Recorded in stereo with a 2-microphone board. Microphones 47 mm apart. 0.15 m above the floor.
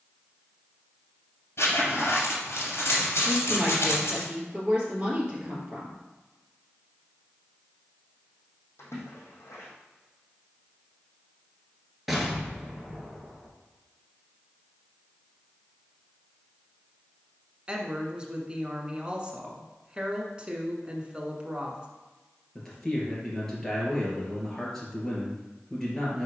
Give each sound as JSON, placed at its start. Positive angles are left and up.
{"t": 1.6, "sound": "a zipper", "side_deg": 60, "distance_m": 3.5}
{"t": 3.2, "sound": "a woman speaking", "side_deg": -25, "distance_m": 2.5}
{"t": 8.8, "sound": "a splash", "side_deg": 65, "distance_m": 3.0}
{"t": 12.1, "sound": "an explosion", "side_deg": -5, "distance_m": 1.6}
{"t": 17.7, "sound": "a woman speaking", "side_deg": -20, "distance_m": 1.3}
{"t": 22.6, "sound": "a man speaking", "side_deg": 10, "distance_m": 3.0}